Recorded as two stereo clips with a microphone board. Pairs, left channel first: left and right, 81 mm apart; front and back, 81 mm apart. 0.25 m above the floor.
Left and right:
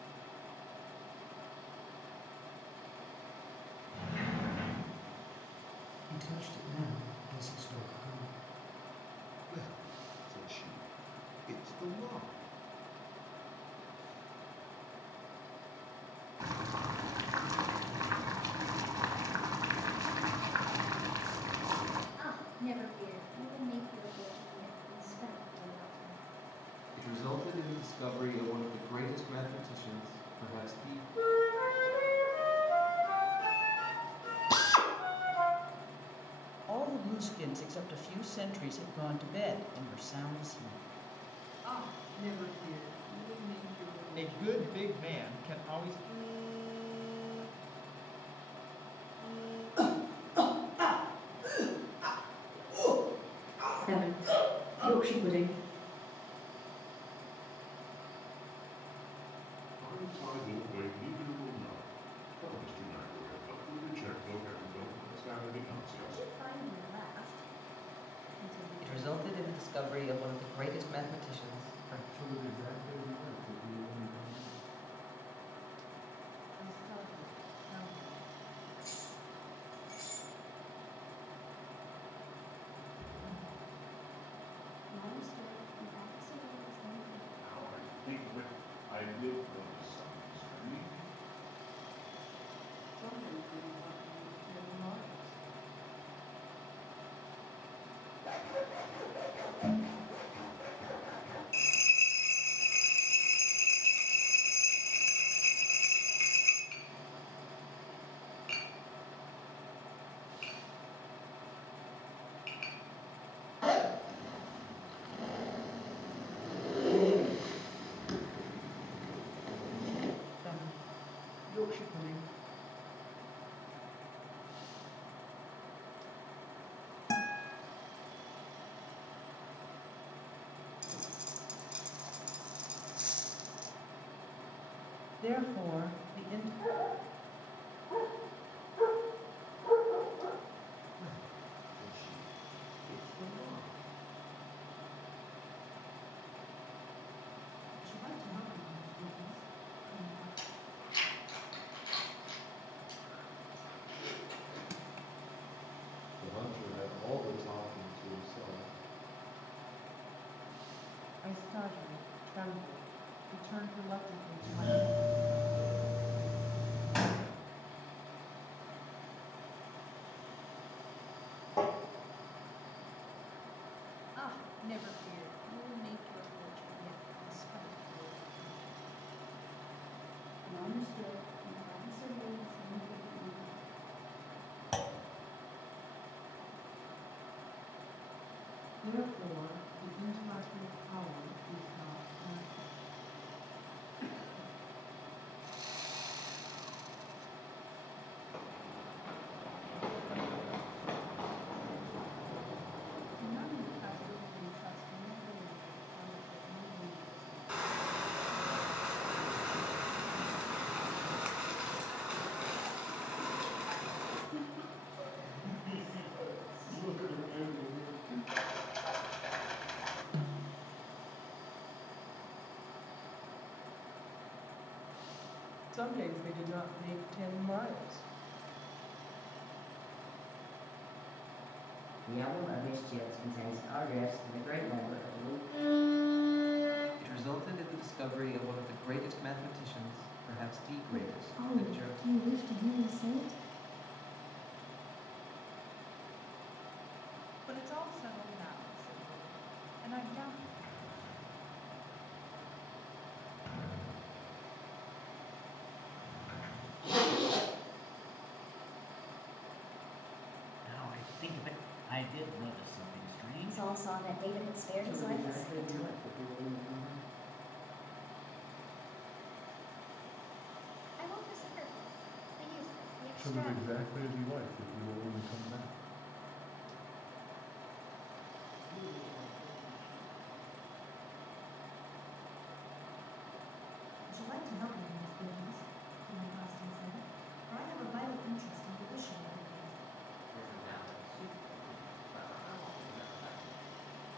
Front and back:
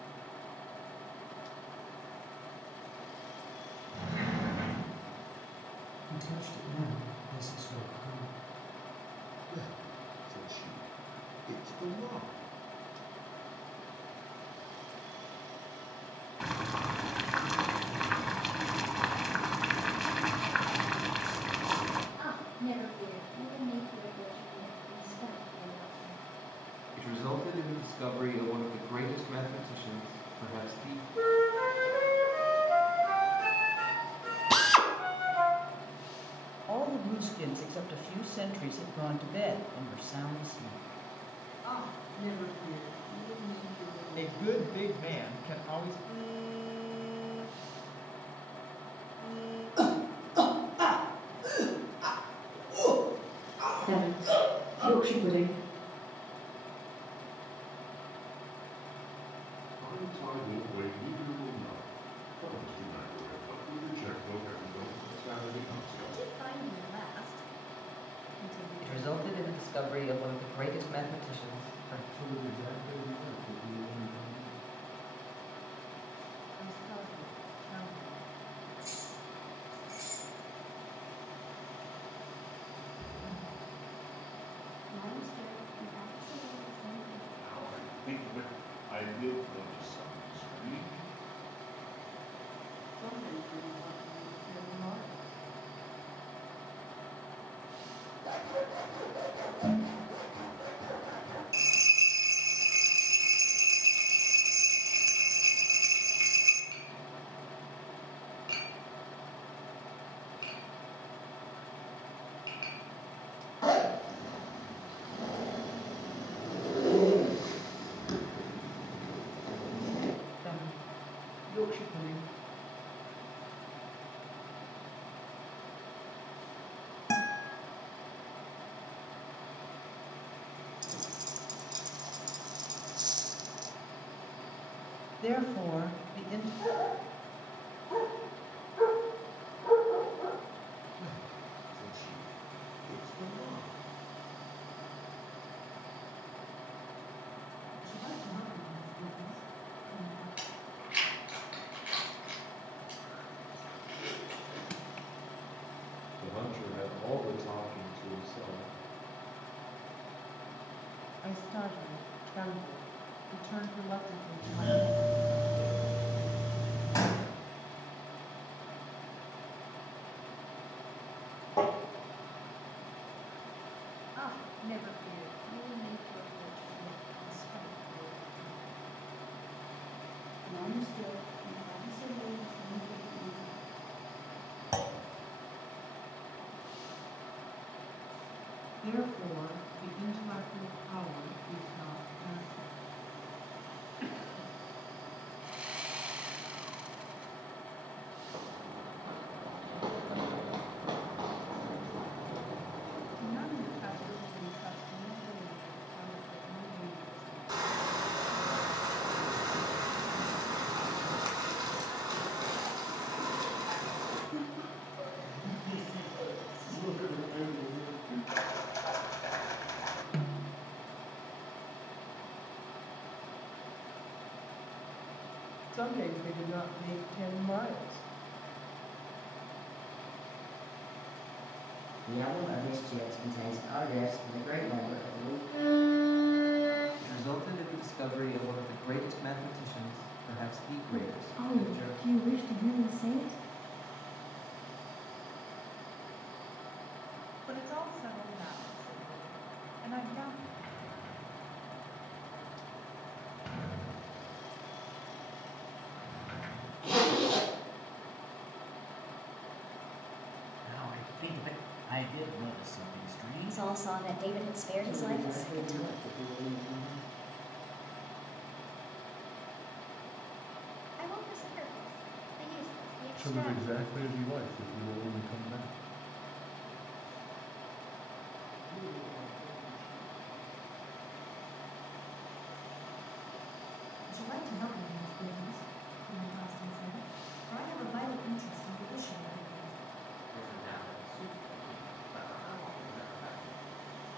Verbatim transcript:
You touched it now. Yes, it's very cold. Well, said she, it's the rock. Ah, never fear. We will make your work instead, dear doctor. It resulted in the discovery of one of the greatest mathematicians, perhaps the... All the Blueskins except a few sentries had gone to bed and were sound asleep. Ah, never fear. We will make your work. A good big man can always... Seven. Yorkshire pudding. I'm signed off waiting even a little now. Come on, see my door. Up with your checkbook and don't let Saturday come see. I did find you at last. It resulted in the discovery of one of the greatest mathematicians. For the exact baby work that you were going to do. I'm sorry. Tell me. Monster, you have to say what it's going to be. Now I think of it, I will notice something strange. Something pretty fucking very marvelous. Yorkshire pudding. Therefore, the int... Well, said she, it's the law. Would you like to help me with this business? The hunter had all the talking to himself. I started, trembled, returned reluctantly to my room. Ah, never fear. You will make your fortune yet instead of your Monster, you haven't said what it's going to be. Therefore, the intellectual power is not passive. None of the factors will be touched in the way on the present dangerous. Look at her everywhere. Some days they did not make ten miles. The album of his chips contains our riffs and a great number of little... It resulted in the discovery of one of the greatest mathematicians, perhaps the greatest. Oh, do you wish to hear me say it? But it's all settled now, said William, and I doubt it. Think of it, I did notice something strange. We all saw that David had spared his life a second time. I want the superfluous, the useless, the extravagant. Should live exactly as he likes if he will only come back. Would you like to help me in this business? Colonel Austin said. For I have a vital interest in the issue of the case. There's no doubt.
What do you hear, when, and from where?
3.9 s a sliding door: 150° left, 3.5 m
6.1 s a man speaking: straight ahead, 2 m
9.5 s a man speaking: 175° left, 1.7 m
16.4 s boiling: 95° right, 0.7 m
22.2 s a woman speaking: 175° right, 3.5 m
27.0 s a man speaking: 120° left, 1.9 m
31.1 s a flute: 100° left, 3.5 m
34.5 s a drill: 85° left, 0.9 m
36.7 s a woman speaking: straight behind, 1.0 m
41.6 s a woman speaking: 20° right, 1.6 m
44.2 s a woman speaking: 25° right, 1.1 m
46.0 s a phone buzzing: 95° left, 3.5 m
49.8 s a shout: 155° right, 3.5 m
53.9 s a woman speaking: 170° right, 3.5 m
59.8 s a man speaking: straight behind, 4.5 m
66.0 s a woman speaking: 85° right, 1.1 m
68.8 s a man speaking: 25° right, 1.3 m
72.1 s a man speaking: straight behind, 3 m
76.6 s a woman speaking: 80° right, 1.6 m
78.8 s keys jangling: 135° left, 3 m
83.0 s a splash: 140° right, 3 m
84.9 s a woman speaking: 120° left, 1.6 m
87.4 s a man speaking: 85° left, 5 m
93.0 s a woman speaking: 125° left, 1.5 m
98.2 s scissors: 160° left, 2.5 m
101.5 s a bell: 145° left, 0.6 m
106.7 s tapping: 170° left, 2.5 m
113.6 s a zipper: 10° left, 1.6 m
120.4 s a woman speaking: 40° left, 1.1 m
127.1 s a guitar: 50° left, 0.7 m
130.8 s a dropped coin: 165° right, 0.5 m
135.2 s a woman speaking: 75° right, 1.0 m
136.6 s a dog barking: 70° left, 4.5 m
141.0 s a man speaking: 150° right, 2 m
147.8 s a woman speaking: straight ahead, 1.9 m
150.4 s chewing: 105° left, 4.5 m
154.7 s crushing: 70° right, 0.8 m
156.2 s a man speaking: 85° left, 4.5 m
161.2 s a woman speaking: 50° right, 1.2 m
164.4 s a doorbell: 110° left, 4 m
166.9 s a gunshot: 5° left, 1.5 m
171.6 s tapping: 45° left, 3.5 m
174.2 s a woman speaking: 170° left, 1.0 m
180.5 s a woman speaking: 150° left, 3.5 m
184.7 s a clunk: 175° left, 0.8 m
188.8 s a woman speaking: 100° right, 3 m
194.0 s a cough: 110° left, 1.5 m
195.4 s sawing: 110° right, 0.6 m
198.3 s running footsteps: 175° left, 0.6 m; by 204.2 s 155° left, 3.5 m
203.2 s a woman speaking: 80° right, 1.2 m
207.5 s crushing: 165° right, 1.9 m
214.3 s laughter: 150° right, 2 m
218.3 s a splash: 10° left, 0.6 m
220.1 s a snare drum: 90° right, 0.8 m
225.7 s a woman speaking: 20° right, 1.0 m
232.1 s a man speaking: 150° left, 3 m
235.5 s a violin: 45° left, 1.6 m
237.0 s a man speaking: 5° right, 1.6 m
240.9 s a woman speaking: 110° right, 1.9 m
247.5 s a woman speaking: 165° right, 1.1 m
250.4 s a sliding door: 105° left, 0.5 m
256.8 s a zipper: 75° left, 5 m
260.6 s a man speaking: 150° left, 1.4 m
263.5 s a woman speaking: 105° left, 1.1 m
264.8 s a man speaking: 175° right, 2.5 m
271.0 s a woman speaking: 140° left, 0.9 m
273.1 s a man speaking: 105° left, 0.9 m
278.5 s a man speaking: 160° right, 3 m
284.1 s a woman speaking: 45° right, 1.7 m
290.3 s a man speaking: 80° left, 3 m